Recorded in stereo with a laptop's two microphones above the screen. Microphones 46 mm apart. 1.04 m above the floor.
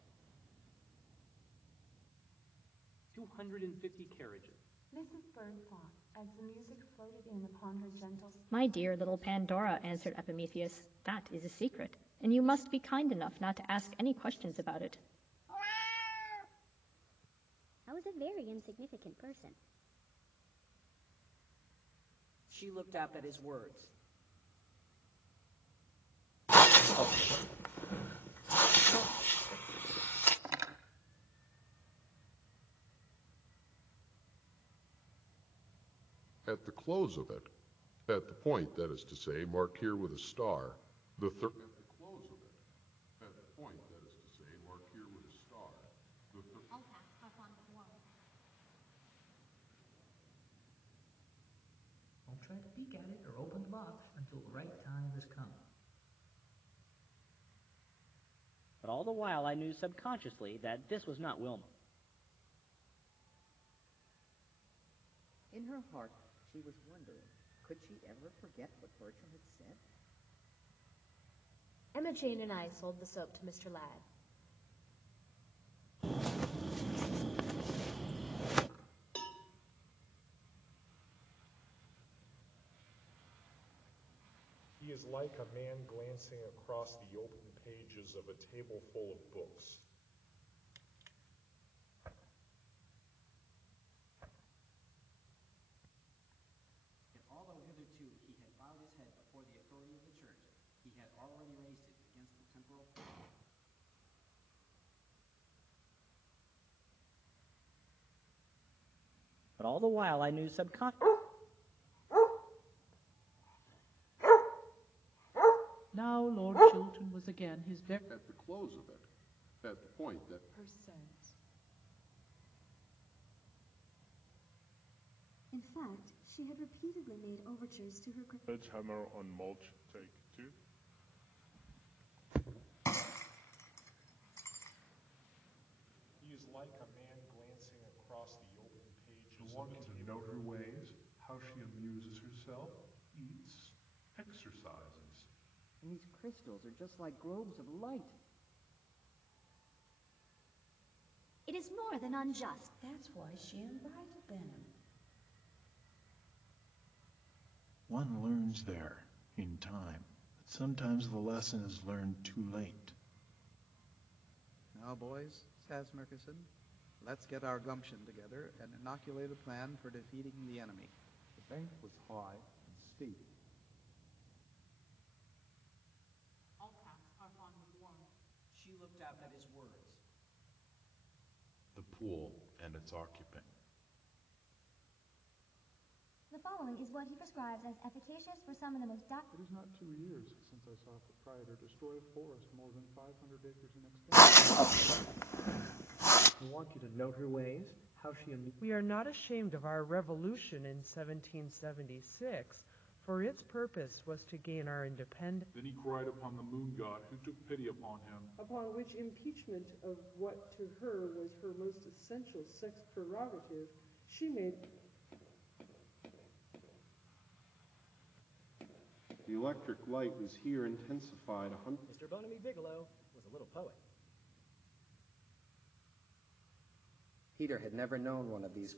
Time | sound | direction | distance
3.1 | a man speaking | 40° left (ahead or behind) | 2.5 m
4.9 | a woman speaking | 60° left (ahead or behind) | 3 m
8.5 | a woman speaking | 15° left (ahead or behind) | 1.3 m
15.5 | a cat meowing | 35° left (ahead or behind) | 0.6 m
17.9 | a woman speaking | 50° right (ahead or behind) | 0.5 m
22.5 | a woman speaking | 45° right (ahead or behind) | 2.5 m
26.5 | breathing | 45° left (ahead or behind) | 0.9 m
30.4 | cutlery clinking | 75° right (ahead or behind) | 0.8 m
36.5 | a man speaking | 5° left (ahead or behind) | 0.8 m
41.6 | a man speaking | 25° left (ahead or behind) | 6.5 m
46.7 | a woman speaking | 10° right (ahead or behind) | 7 m
52.3 | a man speaking | 65° left (ahead or behind) | 5 m
58.8 | a man speaking | 30° left (ahead or behind) | 0.7 m
65.5 | a man speaking | 5° right (ahead or behind) | 2 m
71.9 | a woman speaking | 55° left (ahead or behind) | 1.9 m
76.0 | a bird | 5° left (ahead or behind) | 0.6 m
79.2 | a cowbell | 25° left (ahead or behind) | 1.8 m
84.8 | a man speaking | 50° left (ahead or behind) | 3 m
90.8 | crushing | 80° right | 2.5 m
92.0 | a drawer | 70° right (ahead or behind) | 2.5 m
97.1 | a man speaking | 10° right (ahead or behind) | 8.5 m
103.0 | an explosion | centre (ahead or behind) | 3.5 m
109.6 | a man speaking | 55° right (ahead or behind) | 0.8 m
111.0 | a dog barking | 60° left (ahead or behind) | 0.9 m
115.9 | a woman speaking | 25° left (ahead or behind) | 1.7 m
118.1 | a man speaking | 25° left (ahead or behind) | 2.5 m
120.5 | a woman speaking | 25° left (ahead or behind) | 3.5 m
125.5 | a woman speaking | 70° left (ahead or behind) | 2.5 m
128.5 | hammering | 25° right (ahead or behind) | 1.1 m
132.8 | breaking glass | 60° left (ahead or behind) | 3.5 m
136.2 | a man speaking | 15° left (ahead or behind) | 7 m
139.4 | a man speaking | 15° left (ahead or behind) | 7.5 m
145.8 | a man speaking | 30° left (ahead or behind) | 1.6 m
151.5 | a woman speaking | 10° left (ahead or behind) | 3 m
152.8 | a woman speaking | 5° left (ahead or behind) | 7 m
157.9 | a man speaking | 15° right (ahead or behind) | 1.7 m
164.7 | a man speaking | 10° right (ahead or behind) | 1.4 m
171.4 | a man speaking | 45° right (ahead or behind) | 1.7 m
176.6 | a woman speaking | 35° left (ahead or behind) | 8 m
178.5 | a woman speaking | centre (ahead or behind) | 8.5 m
181.7 | a man speaking | 5° left (ahead or behind) | 3.5 m
186.3 | a woman speaking | 65° left (ahead or behind) | 1.7 m
189.3 | a man speaking | 30° right (ahead or behind) | 2.5 m
194.1 | breathing | 60° left (ahead or behind) | 0.5 m
196.4 | a man speaking | 50° left (ahead or behind) | 1.7 m
198.6 | a woman speaking | 40° left (ahead or behind) | 0.5 m
205.5 | a man speaking | 30° left (ahead or behind) | 3.5 m
208.4 | a woman speaking | 70° left (ahead or behind) | 3.5 m
214.6 | tapping | 25° left (ahead or behind) | 5 m
219.3 | a man speaking | 25° left (ahead or behind) | 2 m
221.9 | a man speaking | 60° left (ahead or behind) | 1.4 m
227.4 | a man speaking | 70° right (ahead or behind) | 1.6 m